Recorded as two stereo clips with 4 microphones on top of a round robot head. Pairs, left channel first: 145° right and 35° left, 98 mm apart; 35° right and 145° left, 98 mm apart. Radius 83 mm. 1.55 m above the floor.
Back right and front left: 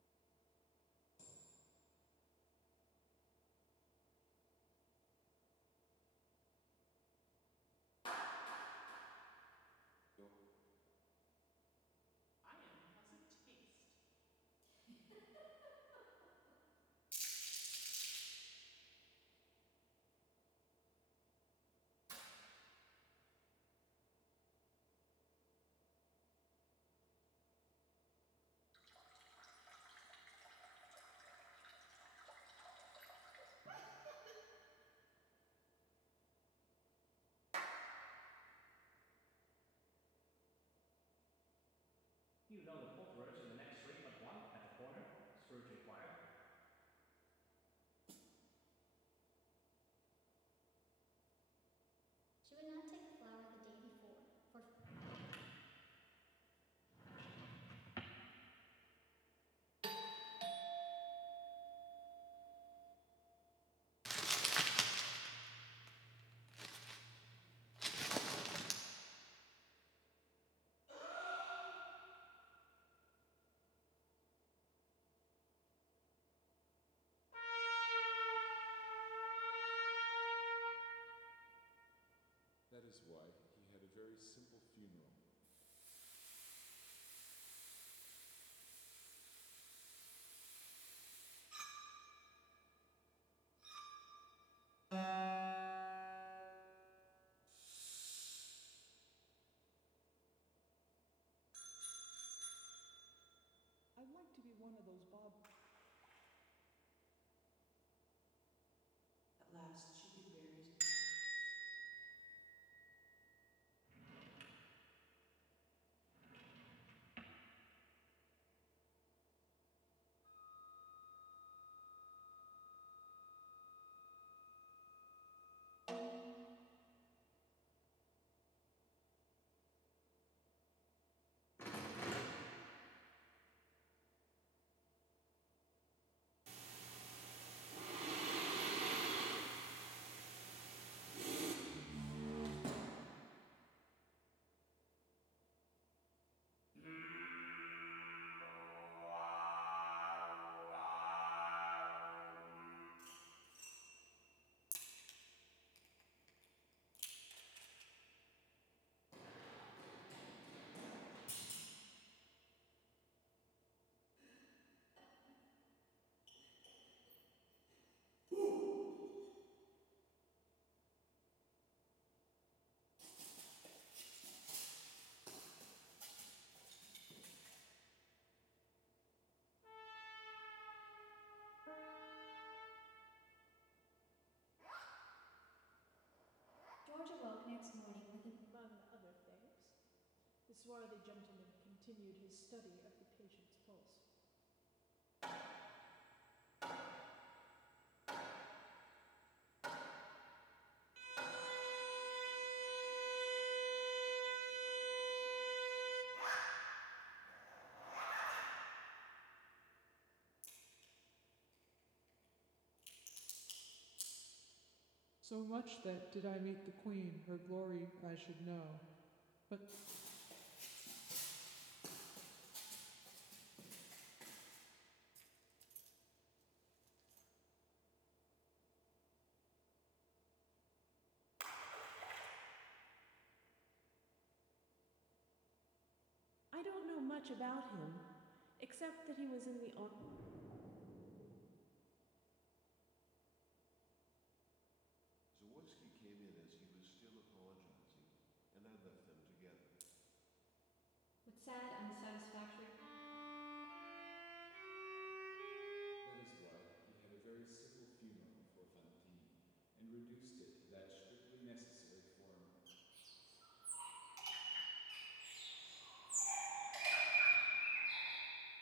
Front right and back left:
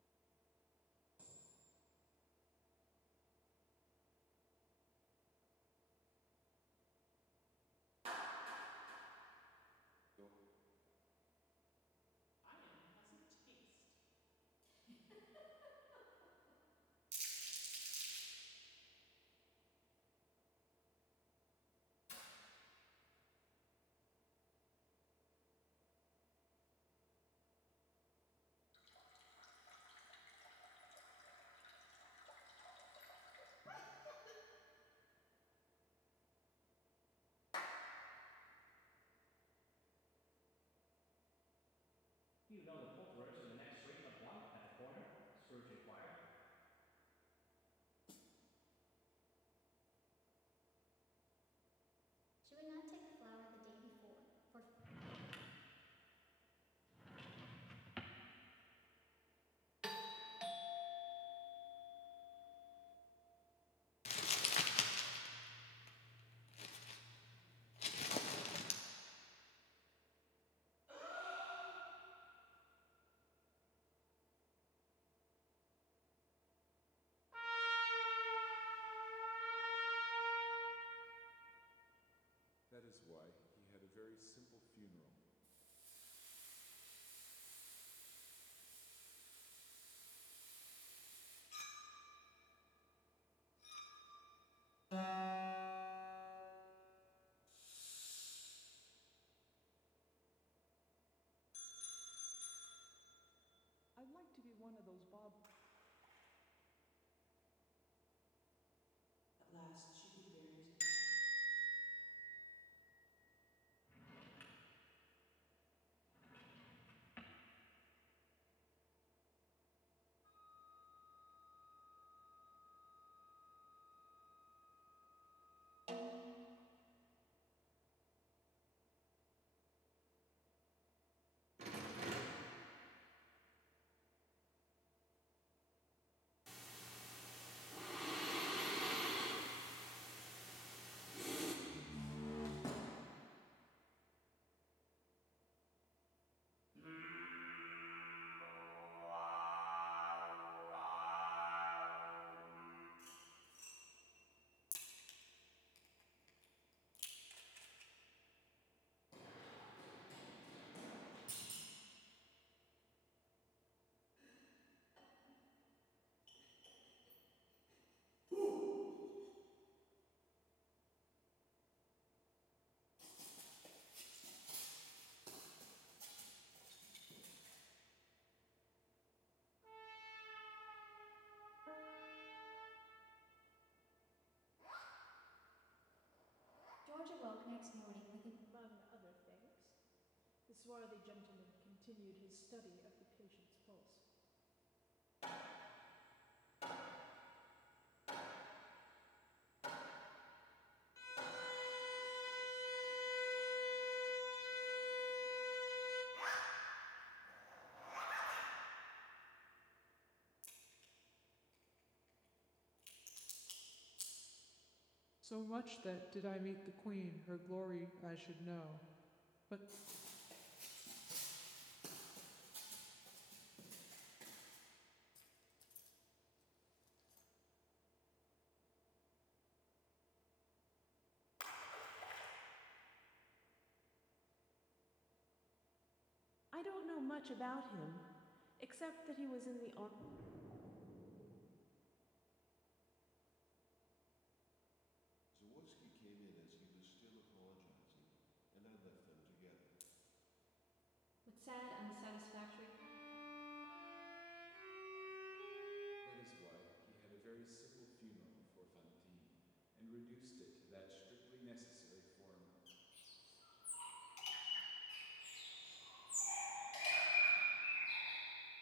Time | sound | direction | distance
1.2 | a dropped coin | 140° right | 5 m
8.1 | a clap | 175° left | 2.5 m
10.2 | a microwave | 165° right | 2 m
12.4 | a woman speaking | 65° right | 3.5 m
14.6 | a giggle | 115° right | 5 m
17.1 | crumpling | 140° left | 2.5 m
22.1 | breaking glass | 25° right | 3.5 m
28.7 | a running tap | 60° right | 1.3 m
33.6 | laughter | 20° left | 1.2 m
37.5 | a clap | 10° left | 0.9 m
42.5 | a man speaking | 75° right | 2 m
48.1 | a snare drum | 5° left | 1.0 m
52.4 | a woman speaking | 85° left | 2 m
54.8 | a drawer | 125° right | 0.6 m
59.8 | a doorbell | 65° left | 1.0 m
64.0 | crumpling | 55° right | 0.5 m
70.9 | a gasp | 140° right | 6.5 m
77.3 | a trumpet | 135° right | 2.5 m
82.7 | a man speaking | 100° right | 0.8 m
85.4 | frying | 105° left | 4 m
91.5 | a clink | 45° right | 0.6 m
94.9 | a guitar | 60° right | 6 m
97.5 | a hiss | 10° right | 1.7 m
101.5 | a bicycle bell | 50° right | 3 m
104.0 | a woman speaking | 45° left | 0.5 m
105.4 | a splash | 120° left | 6.5 m
109.4 | a woman speaking | 65° right | 3.5 m
110.8 | a bell | 35° right | 2 m
113.8 | a drawer | 30° left | 1.1 m
120.2 | a flute | 100° right | 0.7 m
125.9 | a snare drum | 120° left | 0.8 m
131.6 | a rattle | 145° left | 1.4 m
136.5 | breathing | 55° left | 1.4 m
141.7 | a door slam | 10° left | 0.8 m
146.8 | singing | 160° right | 2.5 m
153.0 | cutlery clinking | 105° right | 5.5 m
154.7 | a crack | 90° right | 0.8 m
157.3 | a camera shutter | 80° left | 1.6 m
159.1 | running footsteps | 85° right | 5 m
161.3 | a clunk | 170° right | 3.5 m
164.2 | chopping | 115° right | 3.5 m
168.3 | a shout | 70° left | 0.8 m
173.0 | running footsteps | 5° right | 1.9 m
176.7 | a dropped coin | 85° left | 1.2 m
179.6 | a trumpet | 155° right | 3 m
181.7 | a piano | 175° right | 0.8 m
184.6 | a zipper | 70° right | 1.3 m
186.9 | a woman speaking | 170° right | 1.8 m
188.4 | a woman speaking | 85° left | 0.5 m
195.2 | hammering | 55° right | 3.5 m
201.0 | a violin | 20° left | 0.9 m
206.1 | a zipper | 125° right | 4 m
210.4 | a crack | 115° right | 1.6 m
215.2 | a woman speaking | 50° left | 0.5 m
219.7 | running footsteps | 105° right | 2.5 m
225.2 | keys jangling | 10° left | 0.8 m
231.4 | a splash | 5° left | 2 m
236.5 | a woman speaking | 50° left | 0.6 m
240.0 | a splash | 110° right | 4 m
245.3 | a man speaking | 40° right | 1.6 m
249.8 | a pop | 10° right | 1.3 m
251.3 | a woman speaking | straight behind | 1.1 m
252.8 | a violin | 105° left | 1.9 m
256.1 | a man speaking | 125° right | 1.9 m
262.7 | a bird | 25° right | 1.4 m
264.9 | a bird | 50° right | 6.5 m